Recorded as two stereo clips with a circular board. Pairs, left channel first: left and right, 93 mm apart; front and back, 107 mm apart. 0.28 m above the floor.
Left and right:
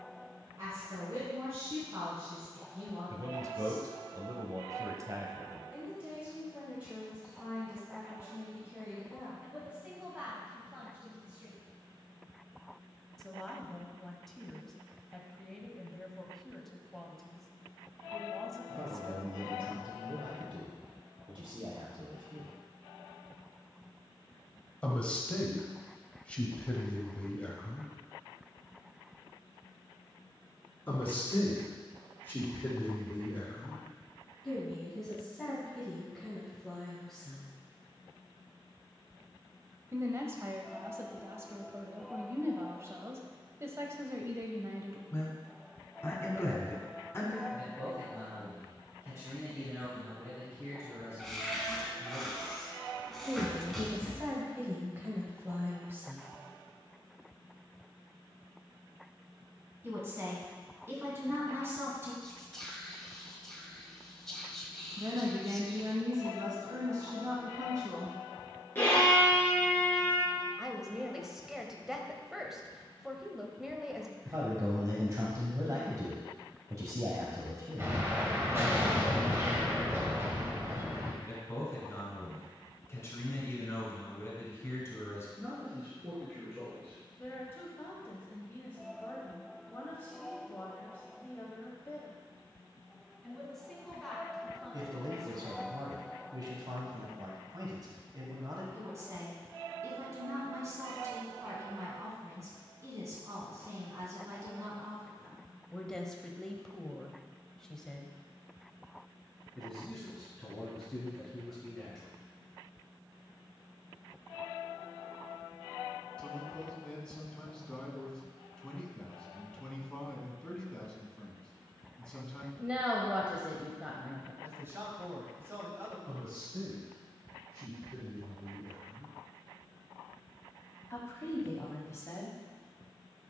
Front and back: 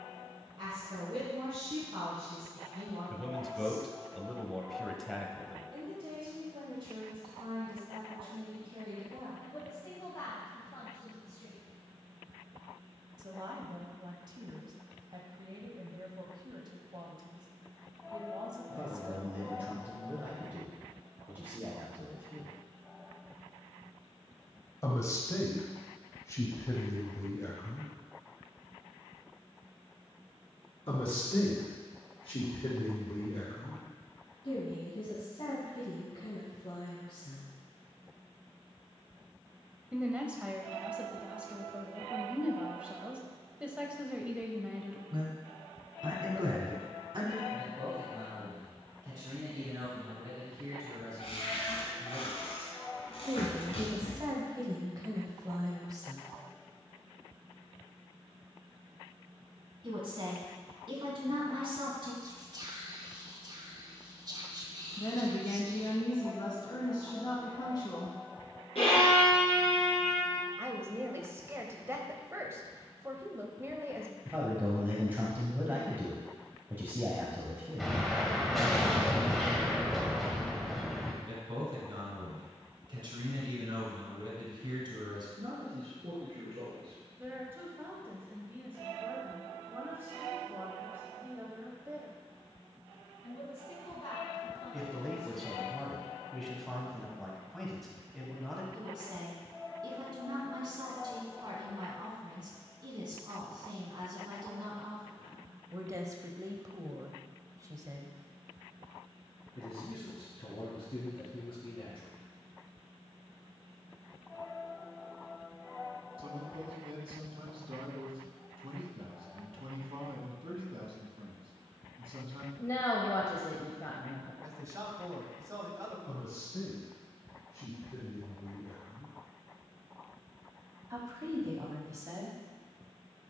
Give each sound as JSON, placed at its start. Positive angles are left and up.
{"t": 0.6, "sound": "a woman speaking", "azimuth_deg": -145, "distance_m": 3.0}
{"t": 3.1, "sound": "a man speaking", "azimuth_deg": -85, "distance_m": 1.2}
{"t": 5.7, "sound": "a woman speaking", "azimuth_deg": -165, "distance_m": 2.5}
{"t": 9.4, "sound": "a woman speaking", "azimuth_deg": -25, "distance_m": 1.7}
{"t": 13.2, "sound": "a woman speaking", "azimuth_deg": 175, "distance_m": 1.2}
{"t": 18.7, "sound": "a man speaking", "azimuth_deg": -105, "distance_m": 3.5}
{"t": 24.8, "sound": "a man speaking", "azimuth_deg": 25, "distance_m": 1.4}
{"t": 30.9, "sound": "a man speaking", "azimuth_deg": 25, "distance_m": 3.5}
{"t": 34.4, "sound": "a woman speaking", "azimuth_deg": 5, "distance_m": 2.5}
{"t": 39.9, "sound": "a woman speaking", "azimuth_deg": -110, "distance_m": 1.2}
{"t": 45.1, "sound": "a man speaking", "azimuth_deg": 145, "distance_m": 1.9}
{"t": 47.5, "sound": "a man speaking", "azimuth_deg": -140, "distance_m": 2.5}
{"t": 51.2, "sound": "a cupboard door", "azimuth_deg": 0, "distance_m": 1.7}
{"t": 53.2, "sound": "a woman speaking", "azimuth_deg": -145, "distance_m": 2.0}
{"t": 59.8, "sound": "a woman speaking", "azimuth_deg": -150, "distance_m": 3.0}
{"t": 62.2, "sound": "whispering", "azimuth_deg": 170, "distance_m": 1.7}
{"t": 65.0, "sound": "a woman speaking", "azimuth_deg": -45, "distance_m": 3.0}
{"t": 68.8, "sound": "a violin", "azimuth_deg": 25, "distance_m": 3.0}
{"t": 70.6, "sound": "a woman speaking", "azimuth_deg": -170, "distance_m": 0.9}
{"t": 74.2, "sound": "a man speaking", "azimuth_deg": -115, "distance_m": 1.3}
{"t": 77.8, "sound": "an explosion", "azimuth_deg": -85, "distance_m": 1.6}
{"t": 81.2, "sound": "a man speaking", "azimuth_deg": 145, "distance_m": 2.0}
{"t": 85.4, "sound": "a man speaking", "azimuth_deg": -170, "distance_m": 2.5}
{"t": 87.2, "sound": "a woman speaking", "azimuth_deg": 130, "distance_m": 1.1}
{"t": 93.2, "sound": "a woman speaking", "azimuth_deg": 5, "distance_m": 2.5}
{"t": 94.7, "sound": "a man speaking", "azimuth_deg": -85, "distance_m": 1.8}
{"t": 98.7, "sound": "a woman speaking", "azimuth_deg": -140, "distance_m": 2.5}
{"t": 105.7, "sound": "a woman speaking", "azimuth_deg": 170, "distance_m": 1.0}
{"t": 109.5, "sound": "a man speaking", "azimuth_deg": 5, "distance_m": 2.0}
{"t": 116.2, "sound": "a man speaking", "azimuth_deg": 170, "distance_m": 1.7}
{"t": 122.6, "sound": "a woman speaking", "azimuth_deg": -25, "distance_m": 1.1}
{"t": 124.4, "sound": "a man speaking", "azimuth_deg": -140, "distance_m": 1.5}
{"t": 126.1, "sound": "a man speaking", "azimuth_deg": -50, "distance_m": 2.0}
{"t": 130.9, "sound": "a woman speaking", "azimuth_deg": 135, "distance_m": 1.8}